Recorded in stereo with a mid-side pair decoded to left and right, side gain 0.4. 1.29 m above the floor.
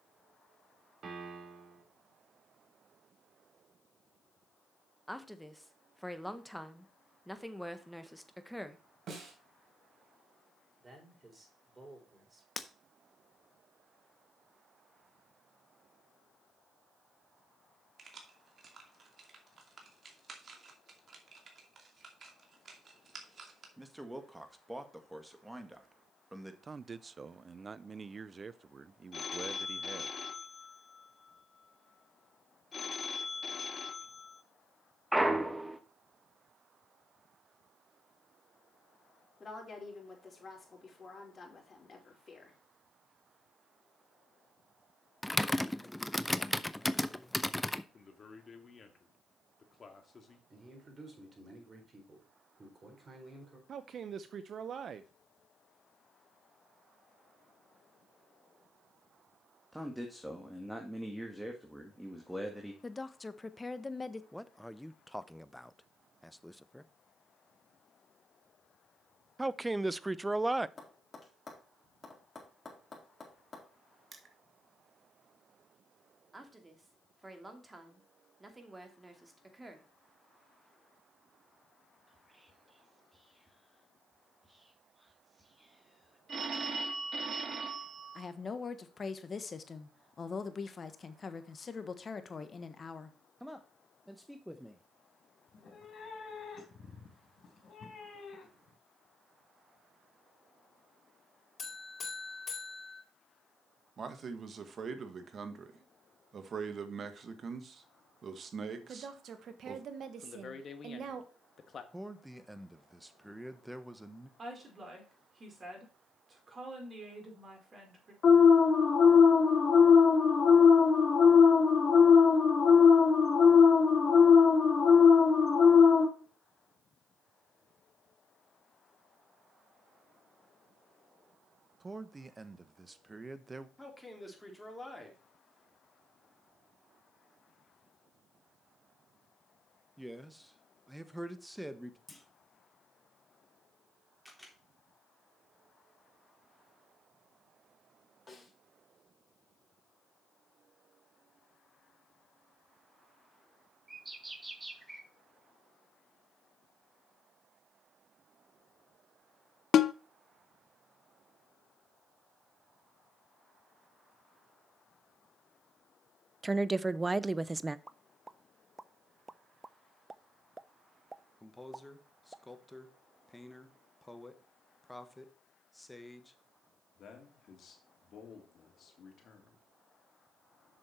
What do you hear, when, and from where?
1.0 s a piano: 50° right, 3 m
5.1 s a woman speaking: 5° left, 1.4 m
9.1 s a snare drum: 55° right, 3.5 m
10.8 s a man speaking: 25° right, 5.5 m
12.6 s breaking glass: 30° left, 1.2 m
18.0 s keys jangling: 50° right, 2.5 m
23.8 s a man speaking: 10° right, 1.8 m
26.6 s a man speaking: 35° right, 0.5 m
29.1 s a phone ringing: 45° left, 0.8 m
35.1 s a clunk: 10° right, 1.2 m
39.4 s a woman speaking: 40° left, 4.5 m
45.2 s typing on a keyboard: 10° left, 0.6 m
47.9 s a man speaking: 45° left, 2.5 m
50.5 s a man speaking: 35° right, 4.5 m
53.7 s a man speaking: 60° right, 0.6 m
59.7 s a man speaking: straight ahead, 1.8 m
62.8 s a woman speaking: 25° left, 0.9 m
64.3 s a man speaking: 5° left, 0.7 m
69.4 s a man speaking: 15° right, 0.5 m
70.8 s tapping: 35° left, 3.5 m
74.1 s crushing: 50° right, 1.9 m
76.3 s a woman speaking: 20° right, 2.5 m
82.1 s whispering: 10° right, 2.5 m
86.3 s a phone ringing: 50° right, 1.8 m
88.2 s a woman speaking: 40° left, 1.3 m
93.4 s a man speaking: straight ahead, 0.9 m
95.5 s a cat meowing: 60° left, 4 m
101.6 s a buzzer: 45° left, 4.5 m
104.0 s a man speaking: 50° right, 1.6 m
108.9 s a woman speaking: 65° right, 1.4 m
110.2 s a man speaking: 50° left, 1.7 m
111.9 s a man speaking: 10° right, 1.3 m
114.4 s a woman speaking: 40° right, 4.5 m
118.2 s an alarm: 55° left, 3.5 m
131.8 s a man speaking: 30° right, 1.2 m
133.8 s a man speaking: 10° left, 3.5 m
140.0 s a man speaking: 5° right, 1.3 m
142.1 s a clunk: 25° left, 2.5 m
144.2 s a camera shutter: straight ahead, 3.5 m
148.3 s a snare drum: 35° left, 3.5 m
153.9 s a bird: 20° right, 1.7 m
159.7 s a snare drum: 60° left, 0.5 m
166.4 s a woman speaking: 25° right, 0.6 m
167.9 s a pop: 25° right, 0.5 m
171.4 s a man speaking: 10° left, 1.6 m
176.9 s a man speaking: 65° left, 3 m